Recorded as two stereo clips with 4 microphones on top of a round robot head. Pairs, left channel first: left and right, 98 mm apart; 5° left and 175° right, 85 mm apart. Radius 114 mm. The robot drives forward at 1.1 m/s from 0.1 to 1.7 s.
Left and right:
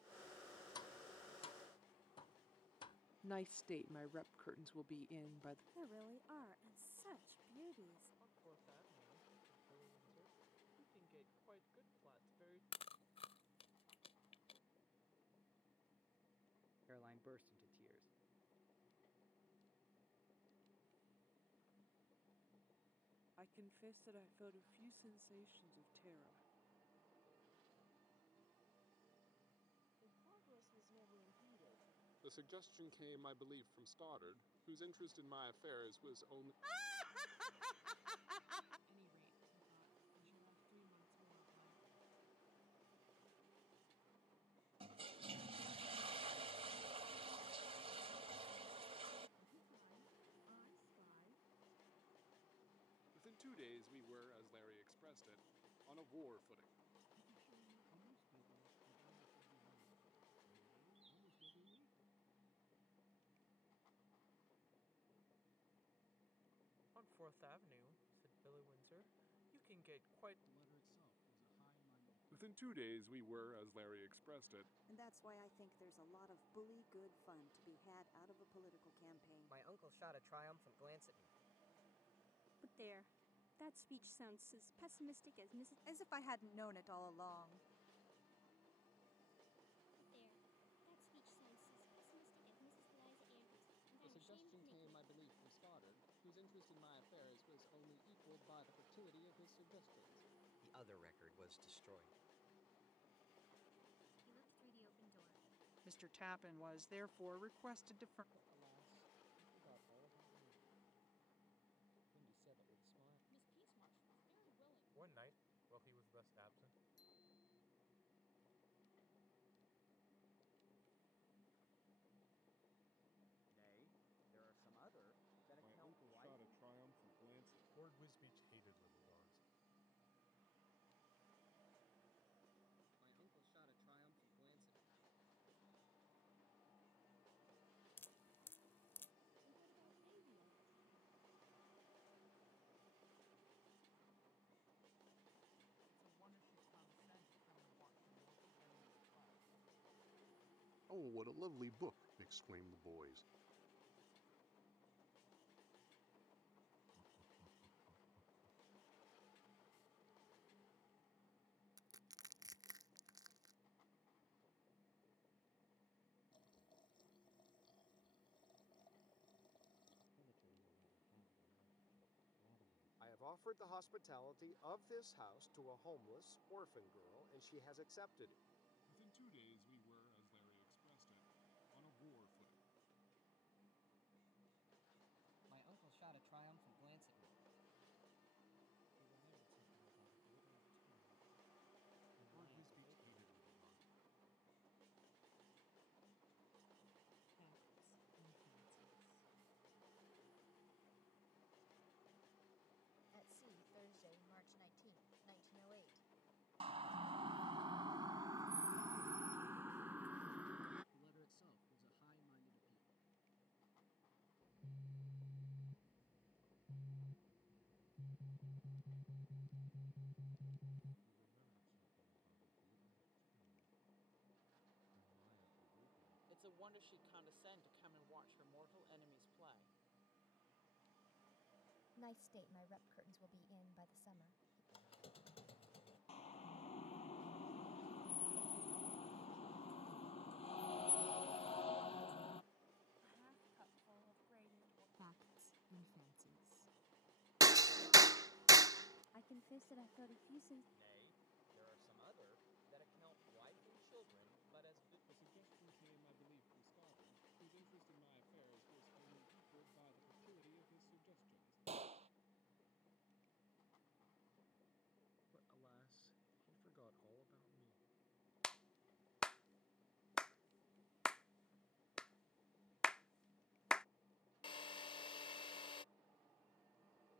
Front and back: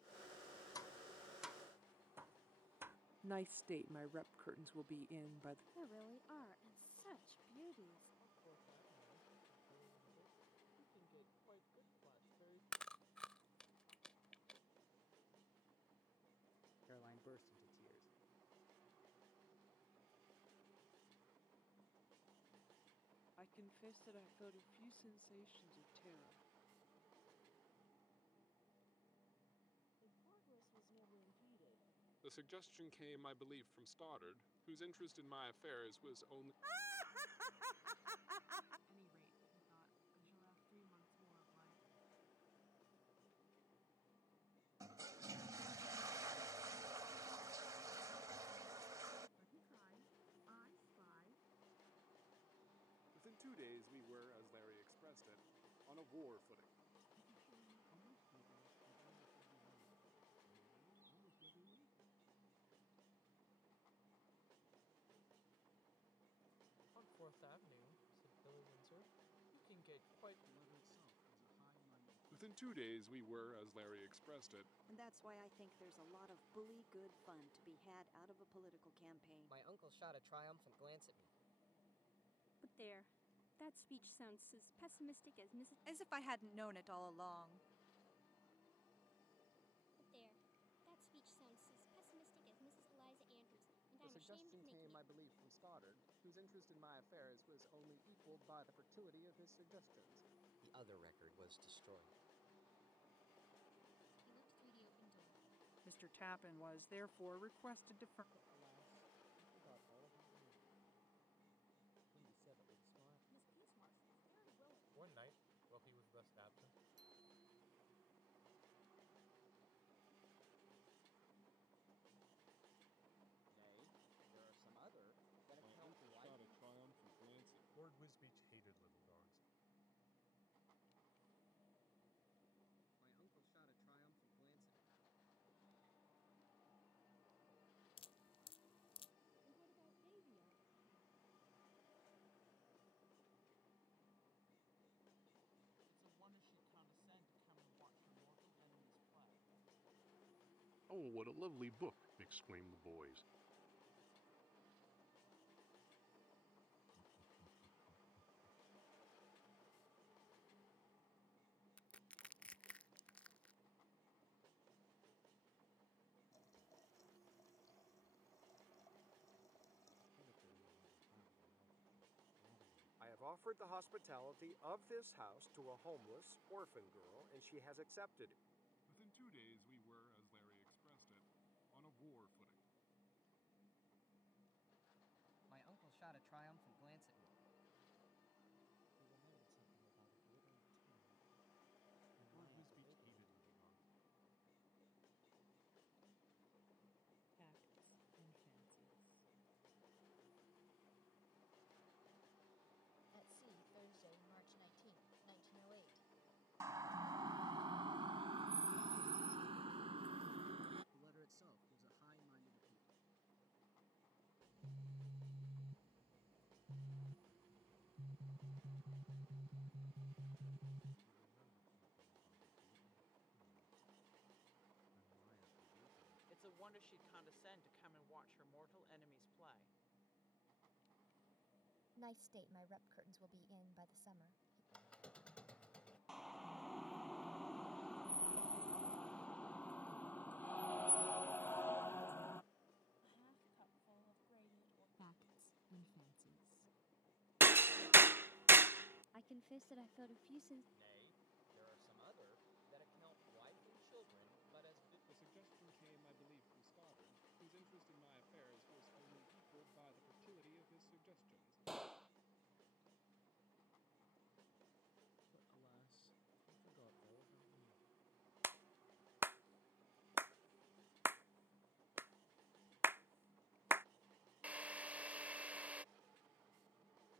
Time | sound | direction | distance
0.8 | tapping | 45° left | ?
3.2 | a woman speaking | 150° left | ?
5.8 | a woman speaking | 50° right | ?
8.2 | a woman speaking | 5° right | ?
12.7 | chewing | 85° left | ?
16.9 | a man speaking | 25° right | ?
23.4 | a woman speaking | 50° right | ?
30.0 | a woman speaking | 40° right | ?
32.2 | a man speaking | 85° right | ?
36.6 | laughter | 170° right | ?
38.9 | a woman speaking | 105° right | ?
44.8 | a toilet flushing | 120° right | ?
49.4 | a woman speaking | 105° right | ?
53.1 | a man speaking | 170° right | ?
57.2 | a man speaking | 100° right | ?
61.0 | a bird | 110° right | ?
67.0 | a woman speaking | 25° right | ?
70.5 | a man speaking | 140° left | ?
72.3 | a man speaking | 110° right | ?
74.9 | a woman speaking | 110° left | ?
79.5 | a man speaking | 155° right | ?
82.6 | a woman speaking | 45° right | ?
85.9 | a woman speaking | 95° left | ?
90.0 | a woman speaking | 100° left | ?
94.0 | a man speaking | 125° left | ?
100.6 | a man speaking | 175° right | ?
104.3 | a woman speaking | 20° left | ?
105.8 | a woman speaking | 20° right | ?
108.3 | a man speaking | 110° right | ?
113.3 | a woman speaking | 65° left | ?
115.0 | a man speaking | 145° right | ?
117.0 | a bicycle bell | 145° left | ?
123.5 | a man speaking | 160° left | ?
125.6 | a man speaking | 160° right | ?
127.8 | a man speaking | 45° left | ?
133.0 | a man speaking | 50° right | ?
138.0 | dripping | 20° left | ?
139.4 | a woman speaking | 95° right | ?
145.9 | a woman speaking | 155° left | ?
150.9 | a man speaking | 110° right | ?
156.9 | laughter | 25° right | ?
161.8 | crushing | 65° right | ?
166.3 | boiling | 55° left | ?
170.2 | a man speaking | 135° left | ?
173.0 | a man speaking | 125° left | ?
178.9 | a man speaking | 75° left | ?
185.5 | a man speaking | 85° right | ?
189.0 | a man speaking | 130° right | ?
192.3 | a man speaking | 40° right | ?
197.4 | a woman speaking | 75° left | ?
203.1 | a woman speaking | 35° left | ?
206.6 | a siren | 115° right | ?
210.9 | a man speaking | 135° left | ?
214.4 | a phone buzzing | 170° right | ?
221.1 | a man speaking | 70° right | ?
226.3 | a woman speaking | 75° right | ?
232.0 | a woman speaking | 145° left | ?
234.7 | a squeak | 80° left | ?
236.1 | a siren | 100° left | ?
243.0 | a woman speaking | 20° right | ?
245.0 | a woman speaking | 40° right | ?
247.4 | hammering | 125° right | ?
249.1 | a woman speaking | 105° left | ?
250.7 | a man speaking | 140° right | ?
255.1 | a man speaking | 100° left | ?
261.7 | a gunshot | 90° right | ?
265.3 | a man speaking | 10° left | ?
268.4 | a clap | 160° left | ?
274.4 | a drill | 110° left | ?